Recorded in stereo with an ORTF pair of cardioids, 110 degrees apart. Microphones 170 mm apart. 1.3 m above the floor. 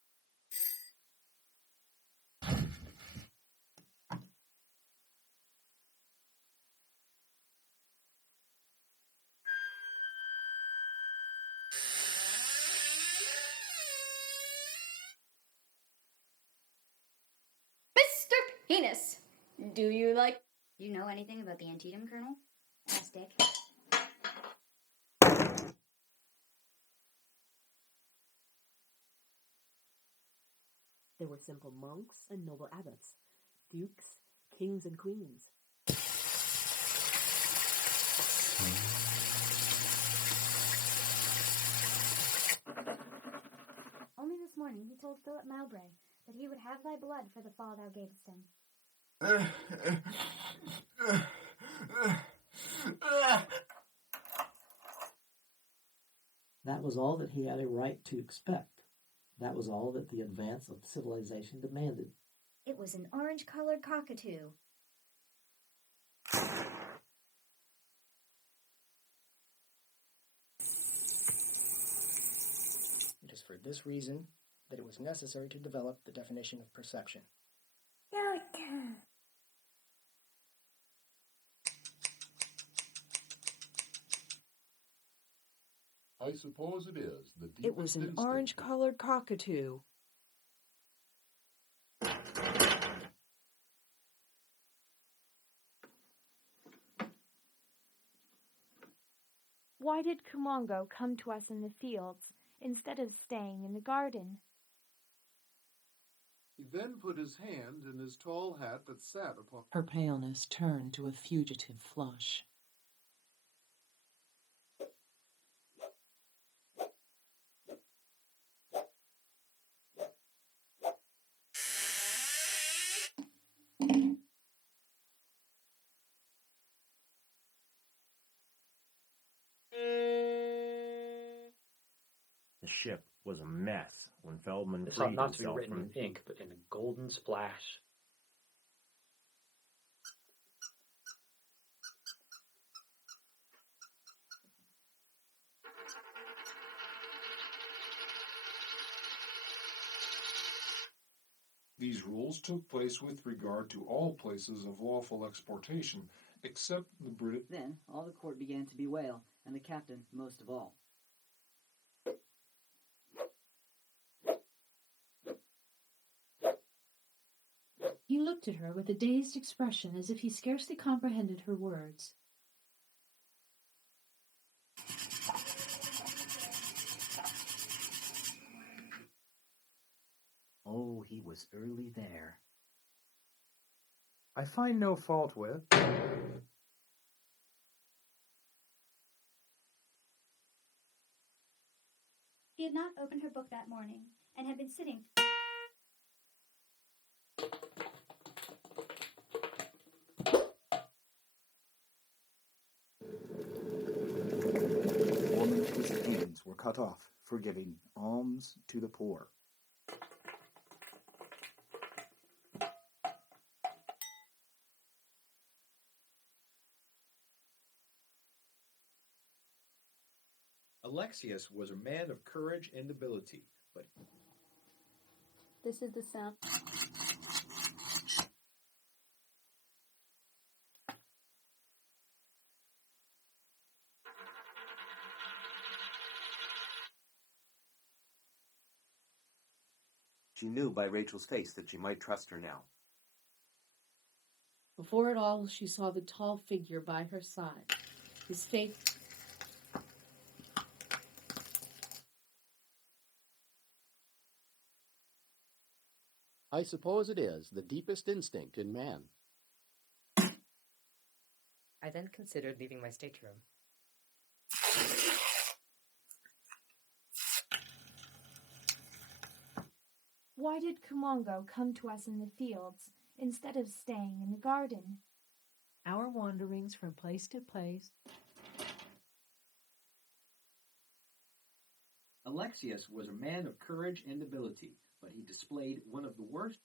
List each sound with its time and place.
0.5 s a doorbell: 45° left, 1.6 m
2.4 s a thud: 25° right, 2 m
3.8 s tape being pulled: 20° right, 2 m
9.4 s a flute: 40° left, 1.3 m
11.7 s a squeak: 30° right, 0.8 m
18.0 s a shout: 55° right, 0.6 m
20.8 s a woman speaking: 60° left, 1.6 m
22.9 s a hiss: 65° left, 1.3 m
25.2 s a door slam: 15° left, 0.6 m
31.2 s a woman speaking: 10° right, 0.9 m
35.9 s singing: 50° left, 0.8 m
42.7 s writing: 10° left, 1.0 m
44.2 s a woman speaking: 20° right, 1.0 m
49.2 s crying: 30° right, 2 m
53.7 s keys jangling: 20° right, 1.9 m
56.6 s a man speaking: 30° left, 1.6 m
62.7 s a woman speaking: 55° right, 1.4 m
66.2 s a gunshot: 15° right, 0.8 m
70.6 s a running tap: 15° right, 0.8 m
73.2 s a man speaking: 30° left, 1.0 m
78.1 s a child speaking: 15° left, 0.7 m
81.7 s scissors: 45° right, 0.7 m
86.2 s a man speaking: 30° right, 2 m
87.6 s a woman speaking: 35° left, 0.6 m
92.0 s a rattle: 20° right, 2.0 m
95.8 s a drawer: 5° left, 1.1 m
99.8 s a woman speaking: 5° left, 0.6 m
106.6 s a man speaking: 30° right, 1.8 m
109.7 s a woman speaking: 35° right, 0.8 m
114.8 s a whoosh: 45° left, 0.9 m
121.5 s a squeak: straight ahead, 1.0 m
123.2 s scissors: 30° right, 0.8 m
129.7 s a violin: 65° left, 1.6 m
132.6 s a man speaking: 10° right, 0.8 m
134.8 s a man speaking: 5° right, 1.7 m
140.0 s a squeak: 50° right, 1.7 m
145.6 s a dropped coin: 25° right, 2.0 m
151.8 s a man speaking: 70° left, 2 m
157.5 s a man speaking: straight ahead, 1.4 m
162.1 s a whoosh: 10° left, 0.7 m
168.1 s a woman speaking: 25° right, 1.3 m
174.8 s cutlery clinking: 60° right, 1.1 m
180.7 s a man speaking: 20° left, 1.0 m
184.4 s a man speaking: 20° left, 0.9 m
185.7 s a door slam: 70° left, 1.0 m
192.6 s a woman speaking: 45° left, 1.7 m
195.2 s a guitar: straight ahead, 0.8 m
197.4 s a rattle: 35° left, 0.7 m
200.3 s a whoosh: 25° left, 1.0 m
203.0 s boiling: straight ahead, 0.7 m
205.2 s a man speaking: 20° left, 0.9 m
209.9 s a rattle: 15° right, 1.5 m
214.0 s a clink: 25° left, 1.3 m
220.8 s a man speaking: 70° left, 1.1 m
224.0 s typing on a keyboard: 25° left, 0.7 m
226.4 s a camera shutter: 25° right, 2.5 m
230.8 s a splash: 10° left, 1.2 m
234.1 s a dropped coin: 40° right, 1.9 m
240.4 s a man speaking: 20° left, 1.2 m
244.8 s a woman speaking: 35° right, 1.2 m
247.7 s tearing paper: 55° left, 1.2 m
256.5 s a man speaking: 30° right, 0.5 m
260.2 s a snare drum: 20° right, 2 m
261.8 s a man speaking: 60° right, 0.8 m
264.5 s tearing paper: 50° right, 0.5 m
267.5 s tearing paper: 40° right, 1.9 m
270.4 s a woman speaking: 25° right, 1.6 m
275.9 s a woman speaking: 50° left, 0.7 m
278.1 s a rattle: 25° right, 1.7 m
282.2 s a man speaking: 15° right, 2 m